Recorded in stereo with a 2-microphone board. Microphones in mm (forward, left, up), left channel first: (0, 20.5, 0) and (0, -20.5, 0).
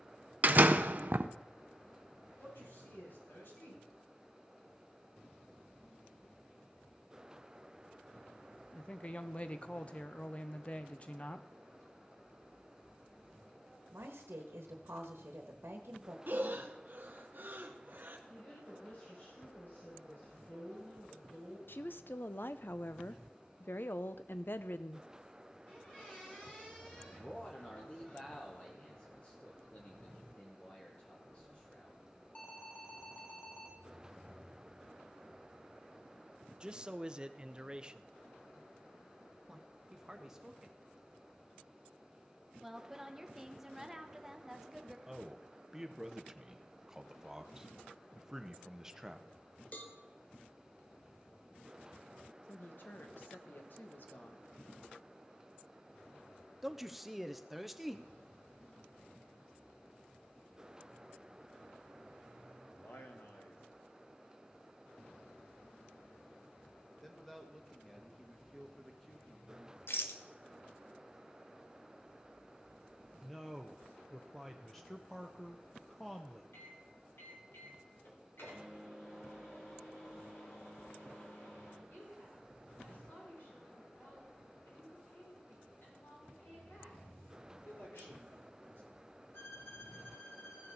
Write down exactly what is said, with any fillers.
What you see is thirsty? I think a young lady called here early in the day, did she not? My stake is deposited at the bank in Buckingham. She was still alive, however, very old and bedridden. Broad on our lee bow, a handsome sloop clinging to the thin wire topsail shroud. Just so is it in duration. Why, you've hardly spoken. Well, put on your things and run after them. That's a good girl. Oh, be a brother to me, called the fox, and free me from this trap. When he turned, Sepia too was gone. Don't you see it is thirsty? Lion-eyed. Then without looking at it, he would feel for the cucumber. No, replied Mister Parker calmly.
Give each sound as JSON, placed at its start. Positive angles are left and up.
{"t": 0.4, "sound": "a door slam", "side_deg": -45, "distance_m": 0.5}
{"t": 2.4, "sound": "a man speaking", "side_deg": 65, "distance_m": 6.5}
{"t": 8.7, "sound": "a woman speaking", "side_deg": 30, "distance_m": 0.6}
{"t": 13.9, "sound": "a woman speaking", "side_deg": -80, "distance_m": 1.2}
{"t": 16.3, "sound": "breathing", "side_deg": -55, "distance_m": 0.8}
{"t": 18.3, "sound": "a woman speaking", "side_deg": 50, "distance_m": 5.0}
{"t": 21.7, "sound": "a woman speaking", "side_deg": 55, "distance_m": 0.5}
{"t": 25.7, "sound": "a squeak", "side_deg": 35, "distance_m": 4.0}
{"t": 27.2, "sound": "a man speaking", "side_deg": 25, "distance_m": 1.0}
{"t": 32.4, "sound": "an alarm", "side_deg": 35, "distance_m": 1.6}
{"t": 36.6, "sound": "a man speaking", "side_deg": -20, "distance_m": 0.5}
{"t": 39.5, "sound": "a man speaking", "side_deg": -10, "distance_m": 1.2}
{"t": 42.6, "sound": "a woman speaking", "side_deg": -10, "distance_m": 0.9}
{"t": 45.1, "sound": "a man speaking", "side_deg": -15, "distance_m": 0.7}
{"t": 49.7, "sound": "a cowbell", "side_deg": 40, "distance_m": 0.9}
{"t": 52.5, "sound": "a woman speaking", "side_deg": 50, "distance_m": 1.2}
{"t": 56.6, "sound": "a man speaking", "side_deg": -5, "distance_m": 0.6}
{"t": 62.7, "sound": "a man speaking", "side_deg": 70, "distance_m": 1.5}
{"t": 67.0, "sound": "a man speaking", "side_deg": 10, "distance_m": 1.5}
{"t": 69.9, "sound": "a rattle", "side_deg": 70, "distance_m": 0.7}
{"t": 73.2, "sound": "a man speaking", "side_deg": 5, "distance_m": 0.6}
{"t": 76.5, "sound": "a microwave", "side_deg": 75, "distance_m": 3.0}
{"t": 81.9, "sound": "a woman speaking", "side_deg": 70, "distance_m": 7.0}
{"t": 87.6, "sound": "a man speaking", "side_deg": 75, "distance_m": 4.0}
{"t": 89.3, "sound": "a violin", "side_deg": 65, "distance_m": 1.7}